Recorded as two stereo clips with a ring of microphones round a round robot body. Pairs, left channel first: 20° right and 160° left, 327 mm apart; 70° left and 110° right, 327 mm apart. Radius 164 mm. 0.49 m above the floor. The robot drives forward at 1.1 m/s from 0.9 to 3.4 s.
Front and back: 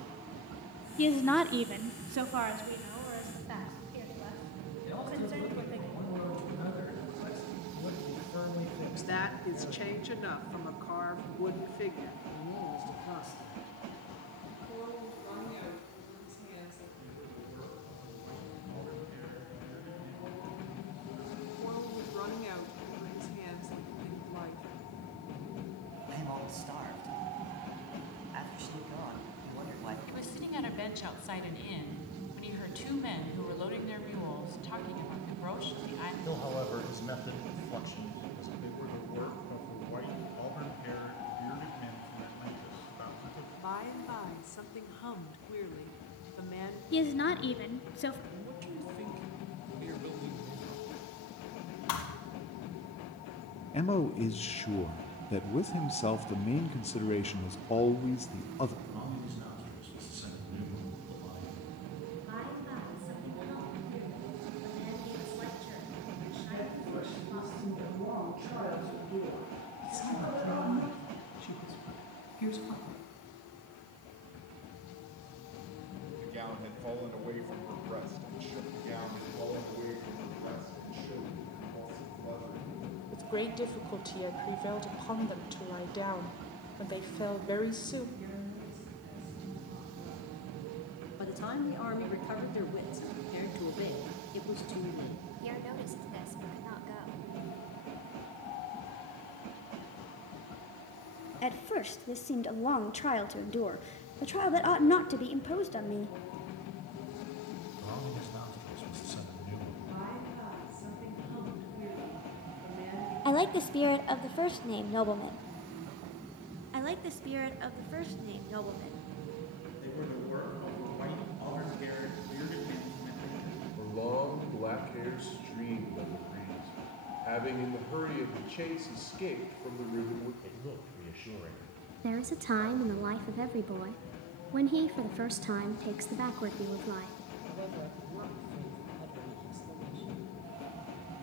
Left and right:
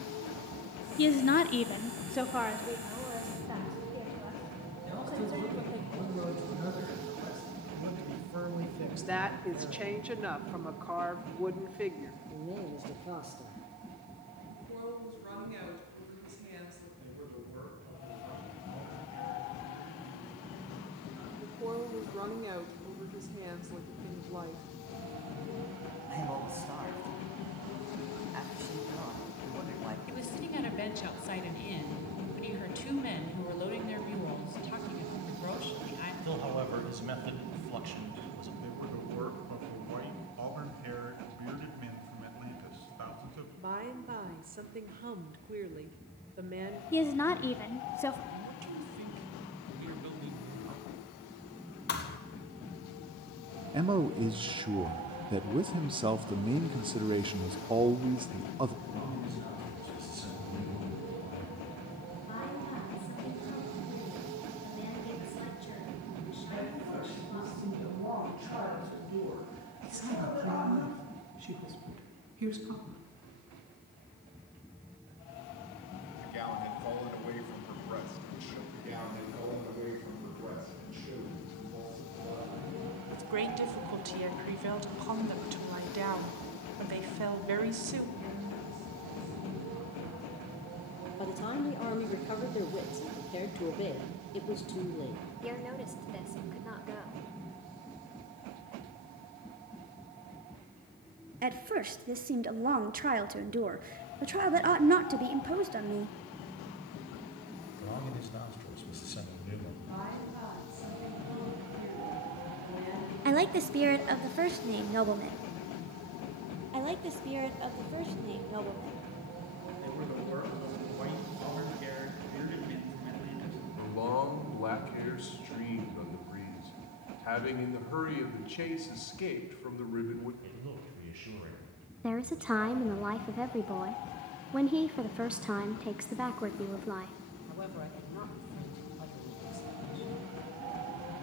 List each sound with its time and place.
1.0 s a woman speaking: 30° left, 1.1 m; by 5.8 s 170° left, 2.5 m
4.8 s a man speaking: 45° right, 5 m
7.8 s a man speaking: 70° right, 2.5 m
9.1 s a woman speaking: 30° right, 1.4 m
12.3 s a man speaking: 45° right, 1.5 m
14.5 s a woman speaking: 95° right, 8 m
17.0 s a man speaking: 155° right, 9.5 m
21.4 s a woman speaking: 35° right, 1.0 m
26.1 s a man speaking: 165° left, 3 m
30.1 s a woman speaking: straight ahead, 2.5 m
36.2 s a man speaking: 100° right, 2.5 m
38.6 s a man speaking: 75° right, 2.0 m
43.6 s a woman speaking: 50° right, 1.3 m
46.9 s a woman speaking: 10° right, 0.9 m
48.3 s a man speaking: 140° right, 1.8 m
51.9 s a thud: 5° left, 1.7 m
53.7 s a man speaking: 60° right, 0.7 m
58.8 s a man speaking: 175° right, 7 m
62.2 s a woman speaking: 140° left, 6.5 m
66.5 s a woman speaking: 135° right, 9.5 m
69.8 s a woman speaking: 65° right, 4.5 m
76.2 s a man speaking: 85° left, 3 m
78.7 s a man speaking: straight behind, 10 m
83.1 s a woman speaking: 100° right, 1.7 m
88.2 s a woman speaking: 145° right, 3.5 m
91.2 s a woman speaking: straight ahead, 1.3 m
95.4 s a woman speaking: 160° left, 1.9 m
101.4 s a woman speaking: 75° right, 1.0 m
107.8 s a man speaking: 10° left, 3 m
109.8 s a woman speaking: 135° right, 7.5 m
113.2 s a woman speaking: 85° right, 0.9 m
116.7 s a woman speaking: 175° right, 1.1 m
119.8 s a man speaking: 85° right, 6 m
123.8 s a man speaking: 45° left, 2 m
130.4 s a man speaking: 105° right, 2.5 m
132.0 s a woman speaking: 165° left, 0.8 m
137.5 s a woman speaking: 90° left, 1.8 m